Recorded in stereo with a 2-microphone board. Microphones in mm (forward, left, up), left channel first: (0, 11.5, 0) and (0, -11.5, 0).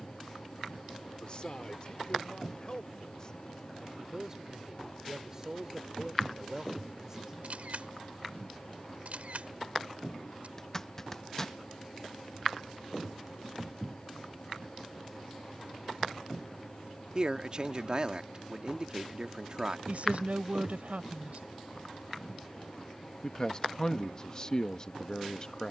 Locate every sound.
1.2 s a man speaking: 45° left (ahead or behind); by 3.9 s 35° left (ahead or behind)
4.0 s a man speaking: 25° right (ahead or behind)
7.4 s a camera shutter: 65° right (ahead or behind)
10.6 s a zipper: 20° left (ahead or behind)
17.1 s a man speaking: 40° right (ahead or behind)
19.9 s a woman speaking: 70° right (ahead or behind)
23.2 s a man speaking: 30° left (ahead or behind)